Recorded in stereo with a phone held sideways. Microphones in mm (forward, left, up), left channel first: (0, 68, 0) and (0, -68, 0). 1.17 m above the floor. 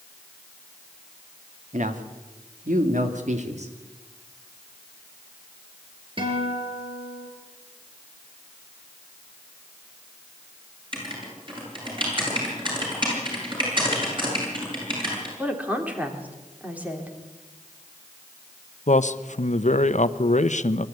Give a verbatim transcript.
Enough. You milk species. What a contrast, I said. Plus, from the very operation of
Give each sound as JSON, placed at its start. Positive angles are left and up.
{"t": 1.7, "sound": "a man speaking", "side_deg": -70, "distance_m": 2.5}
{"t": 6.2, "sound": "a guitar", "side_deg": -40, "distance_m": 6.0}
{"t": 10.9, "sound": "writing", "side_deg": -35, "distance_m": 9.0}
{"t": 15.4, "sound": "a woman speaking", "side_deg": -10, "distance_m": 3.5}
{"t": 18.9, "sound": "a man speaking", "side_deg": 65, "distance_m": 0.9}